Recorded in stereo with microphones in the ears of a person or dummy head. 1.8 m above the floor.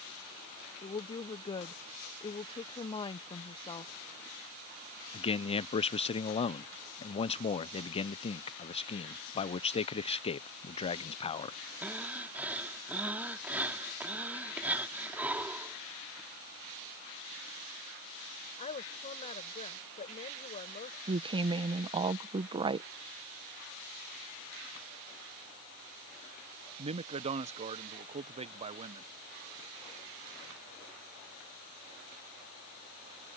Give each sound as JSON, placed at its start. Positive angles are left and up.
{"t": 0.8, "sound": "a woman speaking", "side_deg": 30}
{"t": 5.1, "sound": "a man speaking", "side_deg": 35}
{"t": 11.8, "sound": "breathing", "side_deg": -10}
{"t": 18.6, "sound": "a woman speaking", "side_deg": 40}
{"t": 21.1, "sound": "a woman speaking", "side_deg": -25}
{"t": 26.8, "sound": "a man speaking", "side_deg": -35}